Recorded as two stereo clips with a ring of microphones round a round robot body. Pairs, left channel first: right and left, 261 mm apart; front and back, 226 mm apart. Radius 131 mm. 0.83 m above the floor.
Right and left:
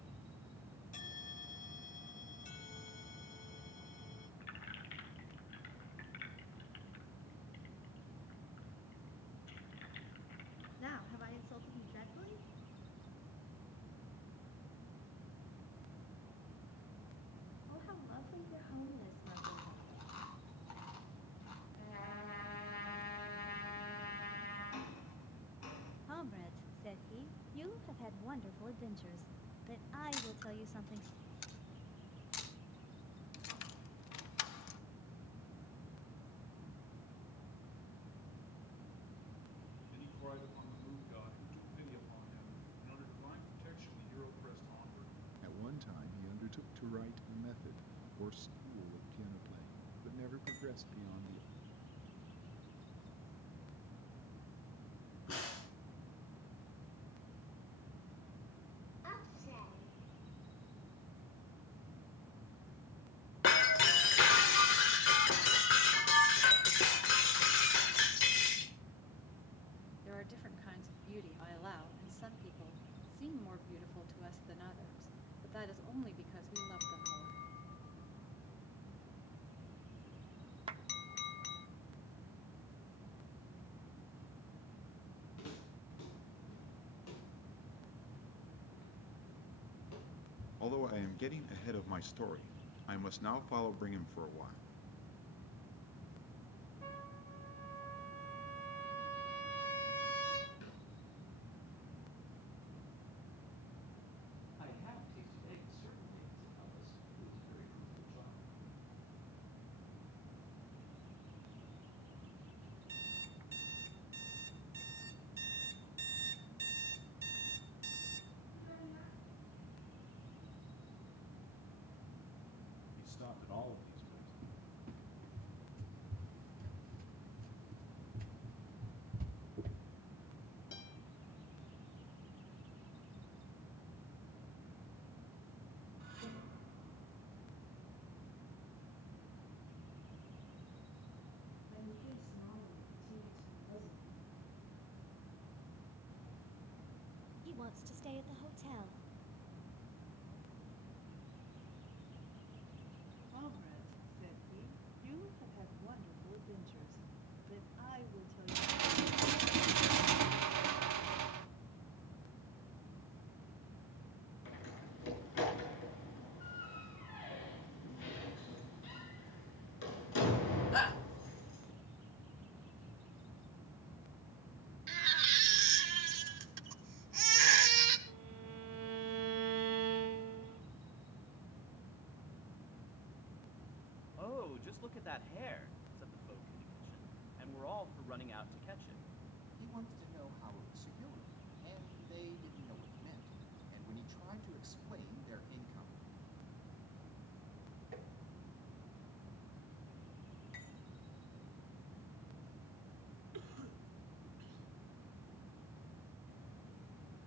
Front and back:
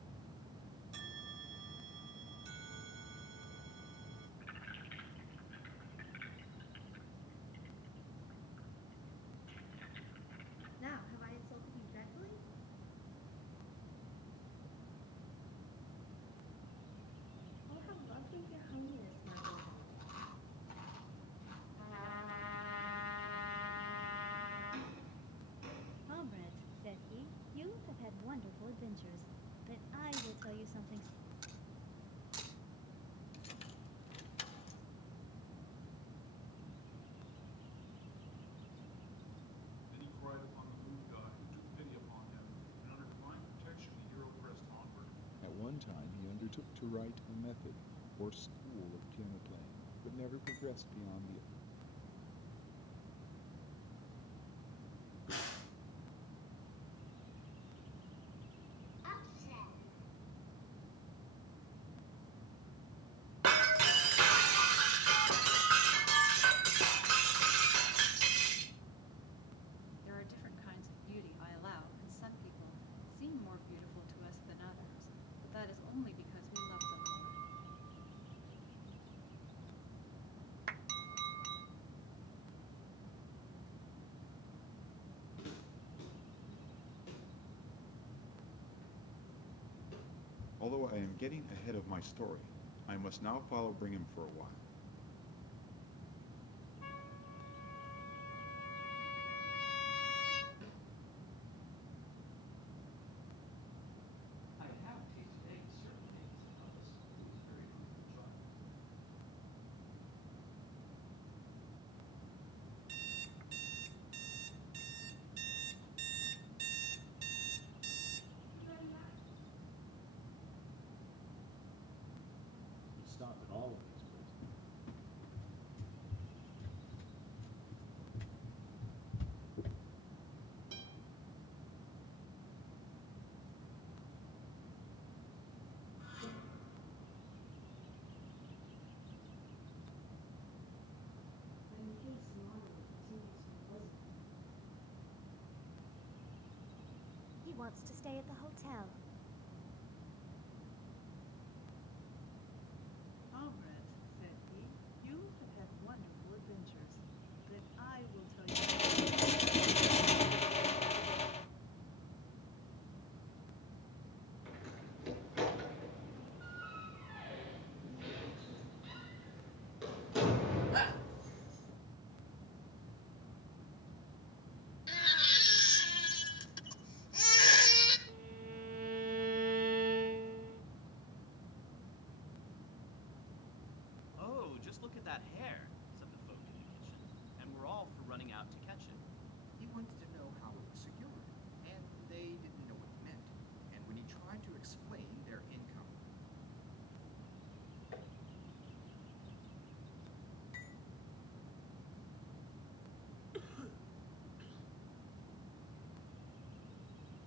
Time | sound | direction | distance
0.9 | a bell | 150° right | 1.3 m
4.4 | keys jangling | 85° right | 3.5 m
10.8 | a woman speaking | 50° right | 1.2 m
17.7 | a woman speaking | 55° right | 3 m
19.3 | chewing | 60° right | 4.5 m
21.8 | a trumpet | 35° right | 5.5 m
24.7 | ticking | 125° right | 4 m
26.1 | a woman speaking | straight behind | 0.9 m
30.1 | a camera shutter | 105° right | 3.5 m
33.3 | keys jangling | 70° right | 0.6 m
39.9 | a man speaking | 30° right | 7 m
45.4 | a man speaking | 60° left | 0.7 m
50.5 | cutlery clinking | 25° left | 1.5 m
55.3 | a crack | 50° right | 7.5 m
59.0 | a child speaking | 10° right | 3.5 m
63.4 | breaking glass | 135° right | 1.3 m
70.0 | a woman speaking | straight ahead | 1.9 m
76.5 | a clink | 140° right | 1.1 m
80.7 | a clap | 155° left | 0.8 m
85.4 | footsteps | 50° right | 7 m
90.6 | a man speaking | 55° right | 0.8 m
96.8 | a trumpet | 10° right | 5 m
100.6 | a snare drum | 130° right | 10 m
104.6 | a man speaking | 20° right | 7.5 m
112.9 | an alarm clock | 170° left | 1.5 m
118.5 | a child speaking | 40° right | 5 m
123.0 | a man speaking | 105° right | 2.0 m
124.4 | a cupboard door | 30° left | 1.7 m
130.7 | a guitar | 135° right | 3.5 m
136.0 | dishes clattering | 30° left | 3.5 m
141.7 | a woman speaking | 80° right | 7.5 m
147.4 | a woman speaking | 115° left | 0.8 m
153.3 | a woman speaking | 25° left | 1.9 m
158.5 | dishes clattering | 65° left | 1.0 m
164.4 | a door slam | 90° right | 8 m
170.7 | a shout | 125° right | 3 m
174.9 | a baby crying | 70° left | 1.7 m
178.1 | a violin | 125° left | 0.8 m
184.2 | a man speaking | 10° right | 1.0 m
189.6 | a man speaking | 165° left | 2 m
197.9 | tapping | 30° left | 3.5 m
200.5 | cutlery clinking | 40° right | 3.5 m
203.3 | a cough | 95° left | 3 m